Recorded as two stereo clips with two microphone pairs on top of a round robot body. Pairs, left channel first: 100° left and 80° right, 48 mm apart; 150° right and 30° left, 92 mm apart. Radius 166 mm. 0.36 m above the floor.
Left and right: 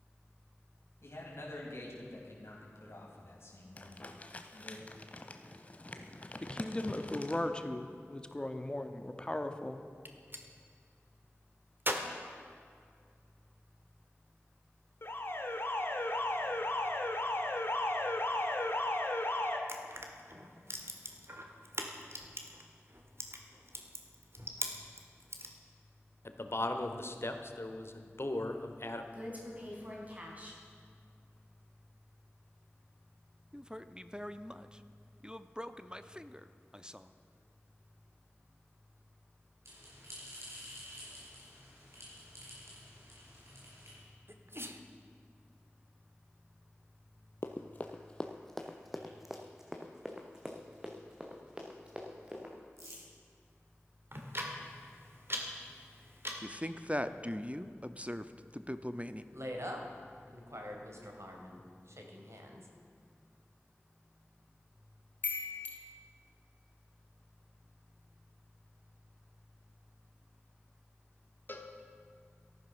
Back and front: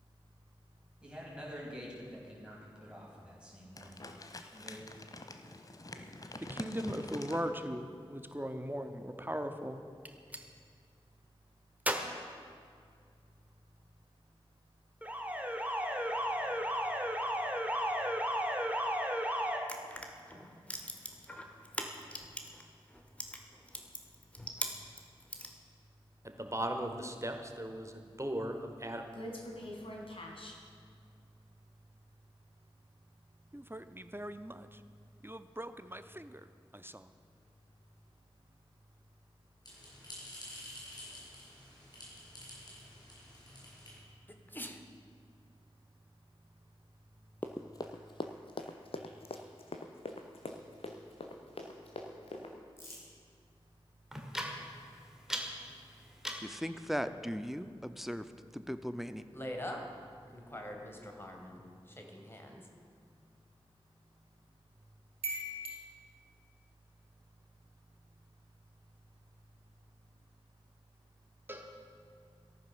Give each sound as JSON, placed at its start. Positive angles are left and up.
{"t": 1.0, "sound": "a man speaking", "azimuth_deg": 115, "distance_m": 4.5}
{"t": 3.8, "sound": "crumpling", "azimuth_deg": 160, "distance_m": 0.8}
{"t": 6.4, "sound": "a woman speaking", "azimuth_deg": 90, "distance_m": 1.2}
{"t": 10.1, "sound": "a gunshot", "azimuth_deg": -45, "distance_m": 1.5}
{"t": 15.0, "sound": "an alarm", "azimuth_deg": 110, "distance_m": 1.8}
{"t": 19.7, "sound": "crushing", "azimuth_deg": -80, "distance_m": 1.8}
{"t": 26.2, "sound": "a man speaking", "azimuth_deg": 90, "distance_m": 1.5}
{"t": 29.1, "sound": "a woman speaking", "azimuth_deg": -140, "distance_m": 3.5}
{"t": 33.5, "sound": "a man speaking", "azimuth_deg": -25, "distance_m": 0.8}
{"t": 39.6, "sound": "a bell", "azimuth_deg": -105, "distance_m": 6.5}
{"t": 44.3, "sound": "a sneeze", "azimuth_deg": -90, "distance_m": 1.6}
{"t": 47.4, "sound": "running footsteps", "azimuth_deg": 135, "distance_m": 0.5}
{"t": 52.8, "sound": "crumpling", "azimuth_deg": -85, "distance_m": 5.5}
{"t": 54.1, "sound": "ticking", "azimuth_deg": -60, "distance_m": 2.0}
{"t": 56.4, "sound": "a woman speaking", "azimuth_deg": -75, "distance_m": 0.8}
{"t": 59.3, "sound": "a woman speaking", "azimuth_deg": -90, "distance_m": 2.5}
{"t": 65.2, "sound": "a chime", "azimuth_deg": 45, "distance_m": 1.7}
{"t": 71.5, "sound": "a cowbell", "azimuth_deg": 100, "distance_m": 1.7}